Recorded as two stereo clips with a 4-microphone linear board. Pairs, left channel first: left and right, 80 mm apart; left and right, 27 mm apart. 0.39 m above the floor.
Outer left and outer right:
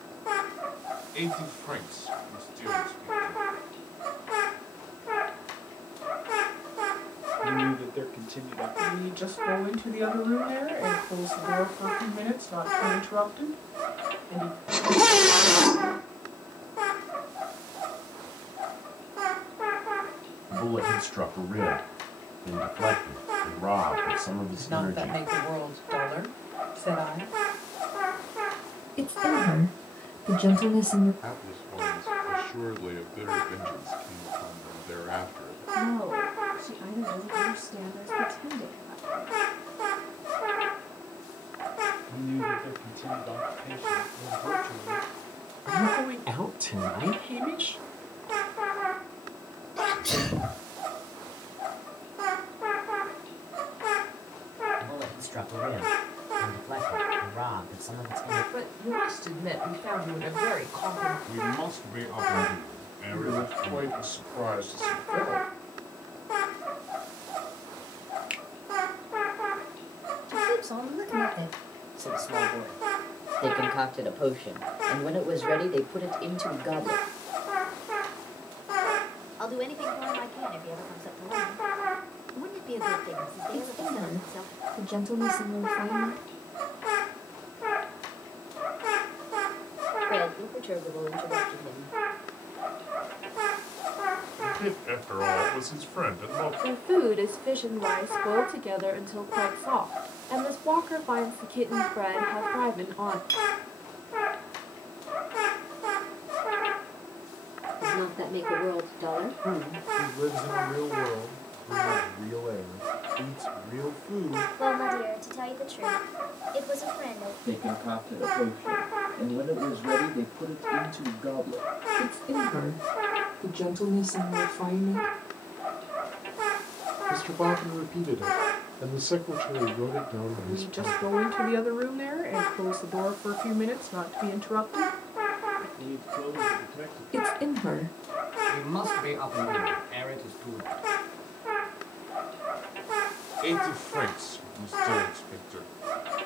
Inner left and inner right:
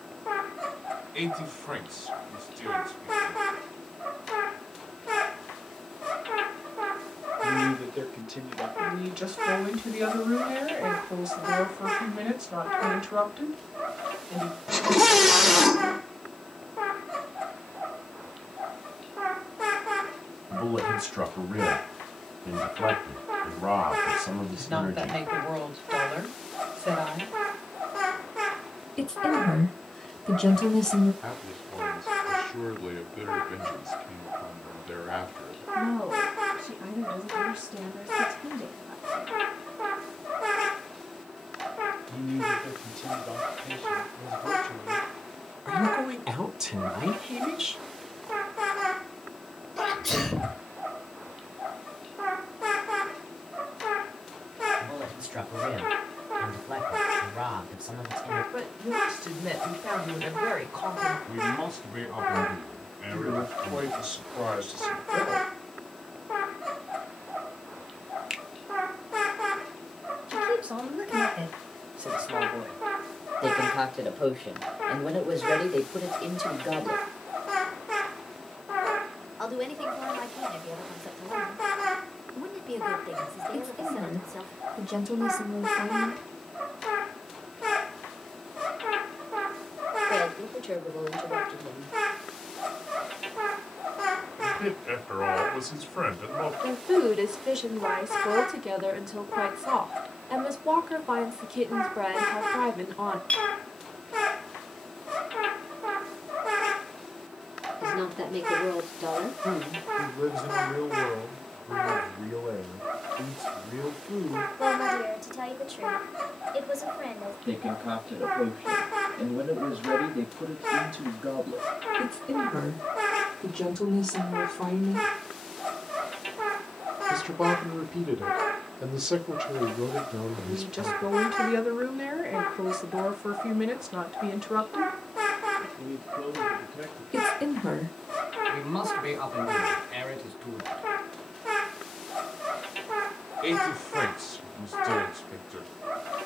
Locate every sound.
1.1 s a man speaking: 10° right (ahead or behind), 2.5 m
7.4 s a man speaking: 20° right (ahead or behind), 1.4 m
8.8 s a woman speaking: 25° right (ahead or behind), 2.5 m
14.7 s a scream: 10° right (ahead or behind), 0.8 m
20.5 s a man speaking: 15° right (ahead or behind), 2.5 m
24.5 s a woman speaking: 35° right (ahead or behind), 2 m
29.0 s a woman speaking: 20° left (ahead or behind), 1.7 m
31.2 s a man speaking: 5° left (ahead or behind), 2 m
35.8 s a woman speaking: 30° right (ahead or behind), 2.5 m
42.1 s a man speaking: 25° left (ahead or behind), 1.9 m
45.6 s a woman speaking: 20° right (ahead or behind), 0.9 m
49.8 s a sneeze: 5° left (ahead or behind), 1.2 m
54.8 s a man speaking: 35° right (ahead or behind), 3.5 m
58.5 s a woman speaking: 20° right (ahead or behind), 3 m
61.3 s a man speaking: 5° right (ahead or behind), 3.5 m
63.1 s a man speaking: 25° right (ahead or behind), 2.5 m
68.3 s a finger snap: 15° right (ahead or behind), 0.6 m
70.3 s a man speaking: 50° right (ahead or behind), 1.7 m
73.4 s a man speaking: 10° right (ahead or behind), 1.2 m
79.4 s a woman speaking: 10° left (ahead or behind), 1.0 m
83.5 s a woman speaking: 10° right (ahead or behind), 1.4 m
90.1 s a woman speaking: 20° left (ahead or behind), 1.3 m
94.4 s a man speaking: 5° right (ahead or behind), 2.0 m
96.6 s a woman speaking: 20° right (ahead or behind), 1.0 m
103.3 s a clink: 45° left (ahead or behind), 0.9 m
107.8 s a woman speaking: 35° right (ahead or behind), 2.5 m
109.4 s a man speaking: 5° right (ahead or behind), 0.9 m
114.6 s a woman speaking: 5° right (ahead or behind), 1.4 m
117.5 s a man speaking: 35° right (ahead or behind), 2.5 m
122.0 s a woman speaking: 20° left (ahead or behind), 1.2 m
127.1 s a man speaking: 20° right (ahead or behind), 0.9 m
130.4 s a woman speaking: 20° right (ahead or behind), 1.0 m
135.8 s a man speaking: 5° right (ahead or behind), 2.5 m
137.1 s a woman speaking: 5° left (ahead or behind), 0.8 m
138.5 s a man speaking: 10° right (ahead or behind), 3 m
143.4 s a man speaking: centre (ahead or behind), 0.9 m